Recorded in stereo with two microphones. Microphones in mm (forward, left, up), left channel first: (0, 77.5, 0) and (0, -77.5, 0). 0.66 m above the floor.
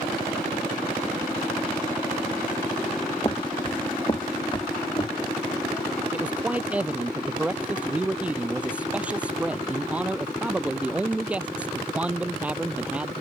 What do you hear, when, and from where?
3.2 s footsteps: 30° left (ahead or behind)
6.1 s a man speaking: 10° right (ahead or behind)